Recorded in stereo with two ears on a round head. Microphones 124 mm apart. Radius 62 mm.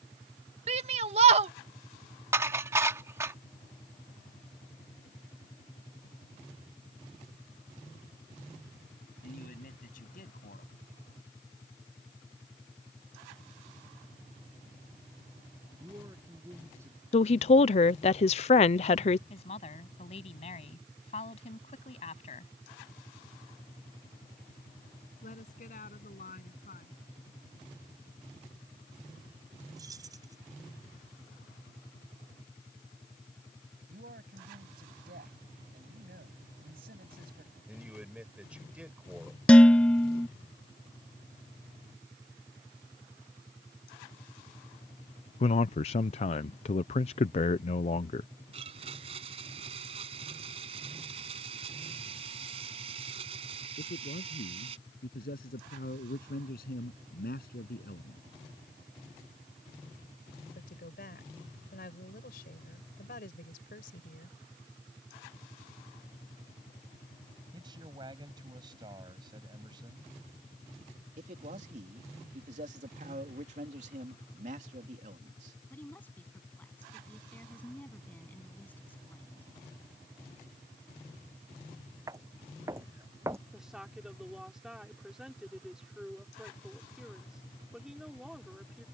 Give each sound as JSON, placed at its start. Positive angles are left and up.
{"t": 0.7, "sound": "a shout", "side_deg": -50}
{"t": 2.3, "sound": "dishes clattering", "side_deg": -20}
{"t": 9.2, "sound": "a man speaking", "side_deg": 70}
{"t": 15.8, "sound": "a man speaking", "side_deg": -20}
{"t": 17.1, "sound": "a woman speaking", "side_deg": 50}
{"t": 19.3, "sound": "a woman speaking", "side_deg": 45}
{"t": 25.2, "sound": "a woman speaking", "side_deg": 60}
{"t": 29.8, "sound": "keys jangling", "side_deg": -25}
{"t": 33.9, "sound": "a man speaking", "side_deg": -75}
{"t": 37.7, "sound": "a man speaking", "side_deg": -10}
{"t": 39.5, "sound": "dishes clattering", "side_deg": 10}
{"t": 45.4, "sound": "a man speaking", "side_deg": 50}
{"t": 48.5, "sound": "a blender", "side_deg": -45}
{"t": 53.8, "sound": "a man speaking", "side_deg": 70}
{"t": 60.5, "sound": "a woman speaking", "side_deg": 75}
{"t": 67.5, "sound": "a man speaking", "side_deg": -35}
{"t": 71.2, "sound": "a man speaking", "side_deg": -55}
{"t": 75.7, "sound": "a woman speaking", "side_deg": 15}
{"t": 82.1, "sound": "footsteps", "side_deg": -25}
{"t": 83.5, "sound": "a woman speaking", "side_deg": -5}